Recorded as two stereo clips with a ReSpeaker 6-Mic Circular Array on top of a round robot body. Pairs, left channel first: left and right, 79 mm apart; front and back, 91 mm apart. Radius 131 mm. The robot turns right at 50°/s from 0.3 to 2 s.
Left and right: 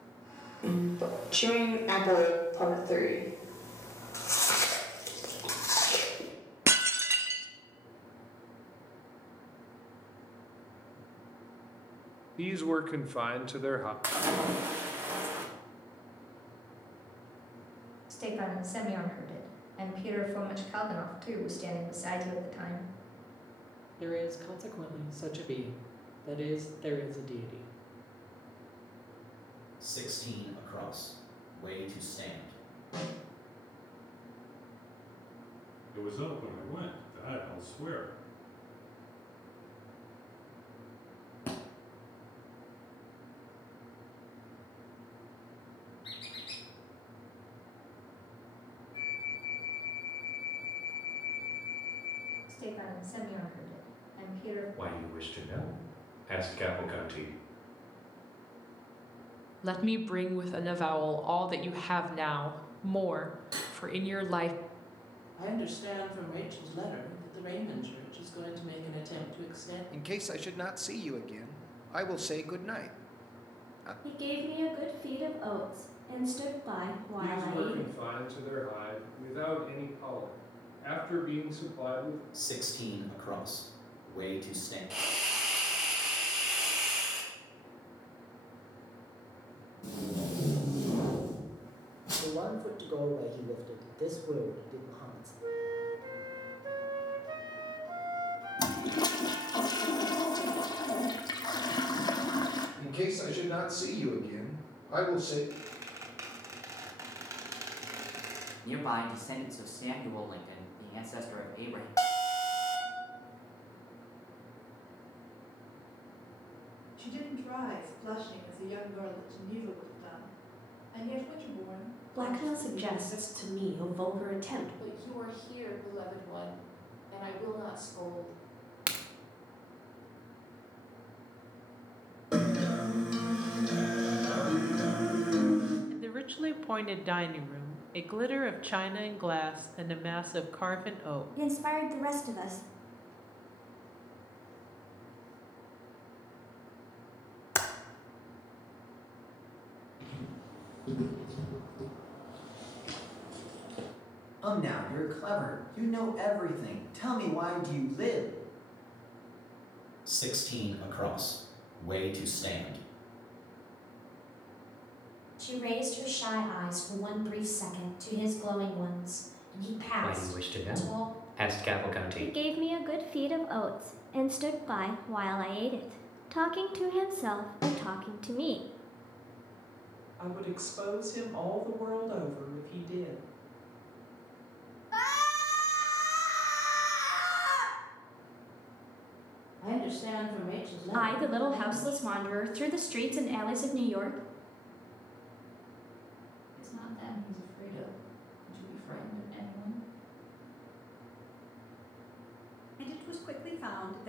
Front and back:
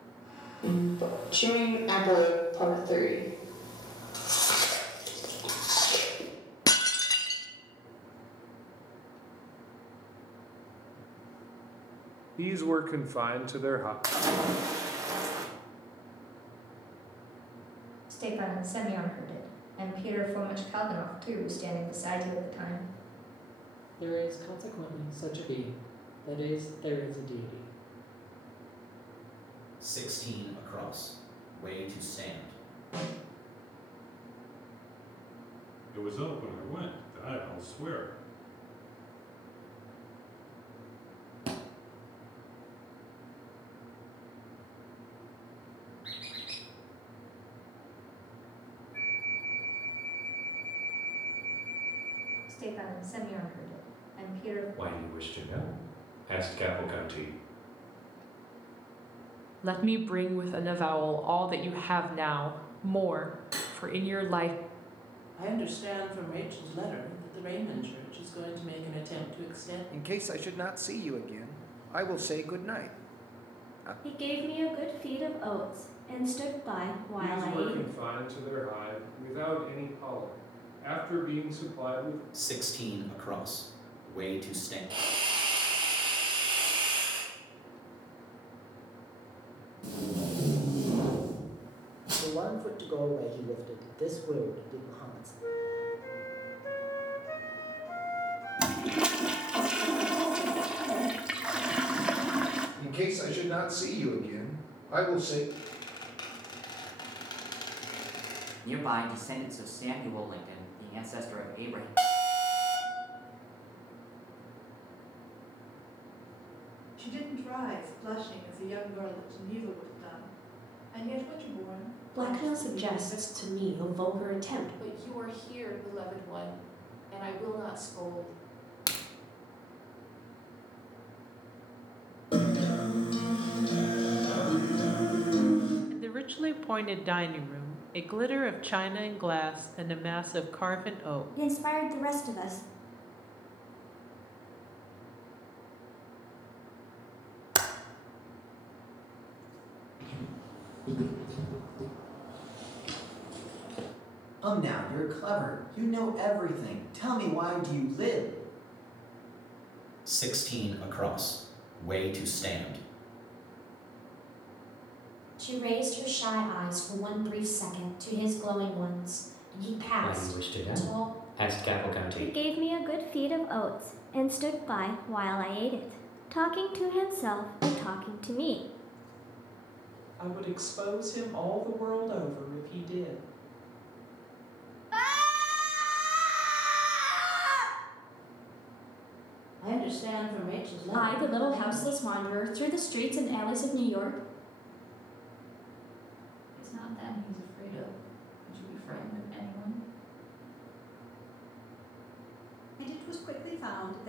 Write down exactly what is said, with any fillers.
Chewing Apple Part three. These were confined to their house. Stepan Semyon heard it, and Pyotr Fomitch Kalganov, too, was standing beside you at the time. There is consequently such a being. That is, there is a deity. Sixteen across. Way to stand. It was up when I went. That I'll swear. Stepan Semyon heard it, and Pyotr... Why do you wish to know? Has the apple come to you? Let me bring with an avowal all that you have now, more, for in your life... I understand from Rachel's letter that the Raymond Church is going to make an attempt to extend... In case I should not see you again, I will say good night. Uh, he gave me a good feed of oats, and stood by while I ate. These were confined to their hide, without any collar, after being supplied with... Sixteen across. Way to stand. For one foot to go away, he lifted this word and did Muhammad's. In case I should not see you again, I will say... Nearby, descendants of Samuel Lincoln, the ancestor of Abraham. She didn't rise, blushing as a young girl at Geneva would have done. And yet Winterbourne... Blacknell suggests to me a vulgar attempt. But you are here, beloved one, and I will not scold. In the richly appointed dining room, a glitter of china and glass and a mass of carven oak. It inspired the rest of us. Oh, now, you're clever. You know everything. Tell me, why do you live? Sixteen across. Way to stand. She raised her shy eyes for one brief second to his glowing ones, and he passed. Why do you wish to know? Tall. Asked Capel County. He gave me a good feed of oats, and stood by while I ate it, talking to himself and talking to me. I would expose him all the world over if he did. I understand from Rachel's letter. I, the little houseless wanderer, through the streets and alleys of New York. It's not that he's afraid of. Would you be frightened of anyone? And it was quickly found that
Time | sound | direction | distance
0.6 | chewing | 30° right | 1.1 m
6.7 | dishes clattering | 40° right | 0.6 m
12.4 | a man speaking | 165° right | 0.7 m
14.0 | a splash | 145° right | 1.3 m
18.1 | a woman speaking | 175° right | 2.5 m
24.0 | a man speaking | 5° left | 1.5 m
29.8 | a man speaking | 115° left | 3 m
32.9 | a snare drum | 110° left | 2.5 m
35.9 | a man speaking | 100° left | 4 m
41.5 | a thud | 155° left | 1.0 m
46.0 | a squeak | 105° left | 1.2 m
48.9 | a flute | 75° left | 0.7 m
52.5 | a woman speaking | 100° left | 3.5 m
54.8 | a man speaking | 165° left | 2.5 m
59.6 | a woman speaking | 175° left | 0.8 m
63.5 | cutlery clinking | 125° right | 1.9 m
65.4 | a woman speaking | 120° left | 2 m
69.9 | a man speaking | 170° right | 0.7 m
74.0 | a woman speaking | 95° right | 1.4 m
77.2 | a man speaking | 130° left | 3.5 m
82.3 | a man speaking | 90° left | 2 m
84.9 | a hiss | 175° right | 1.5 m
89.8 | tape being pulled | 140° left | 2.5 m
92.1 | a man speaking | 130° right | 1.9 m
95.4 | a flute | 60° right | 0.6 m
98.6 | a toilet flushing | 100° left | 0.7 m
102.8 | a man speaking | 115° left | 3 m
105.5 | a squeak | 40° right | 1.0 m
108.6 | a man speaking | 125° left | 2 m
112.0 | an alarm | 65° left | 2.5 m
117.0 | a woman speaking | 100° left | 3 m
122.2 | a woman speaking | 150° right | 1.8 m
124.8 | a woman speaking | 90° left | 2.5 m
128.9 | a crack | 20° right | 1.1 m
132.3 | a guitar | 10° right | 1.6 m
135.9 | a woman speaking | 130° right | 0.7 m
141.4 | a woman speaking | 45° right | 1.2 m
147.6 | typing on a keyboard | 150° left | 0.7 m
150.0 | footsteps | 115° left | 3.5 m
154.4 | a man speaking | 155° left | 2.5 m
160.1 | a man speaking | 90° left | 2.5 m
165.4 | a woman speaking | 140° left | 2.5 m
170.0 | a man speaking | 15° right | 1.5 m
172.2 | a woman speaking | 35° right | 0.7 m
177.6 | a snare drum | 135° left | 0.6 m
180.2 | a woman speaking | 145° right | 2 m
184.9 | a shout | 110° left | 1.2 m
189.6 | a woman speaking | 145° left | 1.6 m
190.9 | a woman speaking | 15° right | 1.2 m
196.6 | a woman speaking | 105° left | 3.5 m
202.8 | a woman speaking | 35° left | 1.2 m